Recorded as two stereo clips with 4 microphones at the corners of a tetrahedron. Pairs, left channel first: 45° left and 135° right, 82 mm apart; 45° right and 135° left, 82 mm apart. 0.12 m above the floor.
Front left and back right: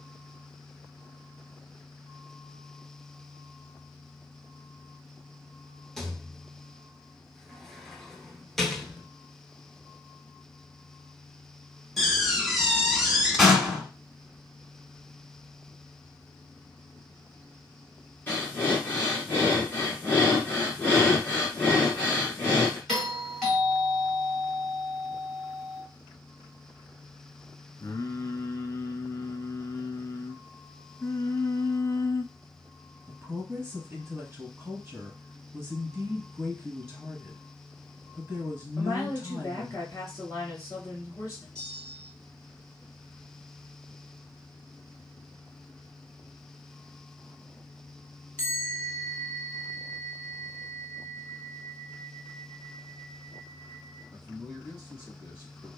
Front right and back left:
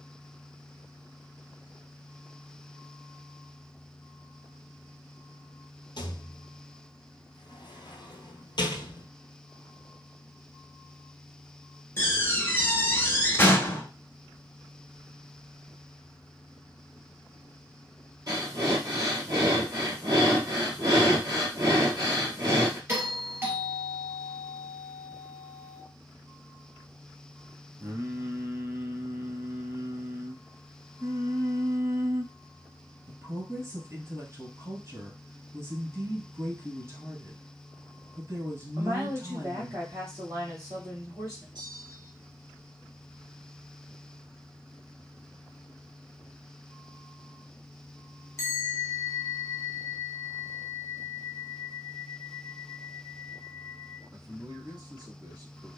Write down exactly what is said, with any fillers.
Of intellectual culture was indeed greatly retarded, but there was no time. A mile or two back, I passed a line of Southern horsemen. A familiar instance of this occurred.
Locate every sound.
6.0 s a rattle: 40° right, 0.6 m
12.0 s a door slam: 45° right, 0.8 m
18.3 s breathing: 105° left, 2.0 m
22.9 s a doorbell: 120° left, 2 m
27.8 s singing: 85° left, 0.6 m
33.1 s a woman speaking: 150° left, 1.3 m
38.8 s a woman speaking: 90° left, 2.5 m
41.5 s a bell: 115° left, 2.5 m
48.4 s a bell: 5° right, 1.0 m
54.1 s a man speaking: 105° left, 2 m